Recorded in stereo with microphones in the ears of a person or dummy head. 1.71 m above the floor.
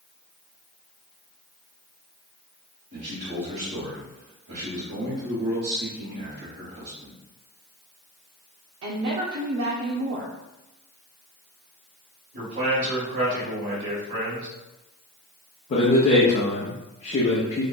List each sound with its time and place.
2.9 s a man speaking: 55° right (ahead or behind), 1.4 m
8.8 s a woman speaking: 70° right (ahead or behind), 0.6 m
12.3 s a man speaking: 60° right (ahead or behind), 1.7 m
15.7 s a man speaking: 40° left (ahead or behind), 0.7 m